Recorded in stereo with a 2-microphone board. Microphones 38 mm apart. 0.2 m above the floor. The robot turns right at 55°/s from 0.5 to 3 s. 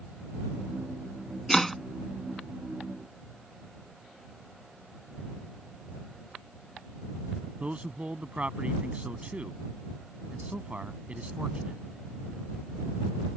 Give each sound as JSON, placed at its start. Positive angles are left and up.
{"t": 1.5, "sound": "chopping", "side_deg": 15}
{"t": 7.6, "sound": "a man speaking", "side_deg": -35}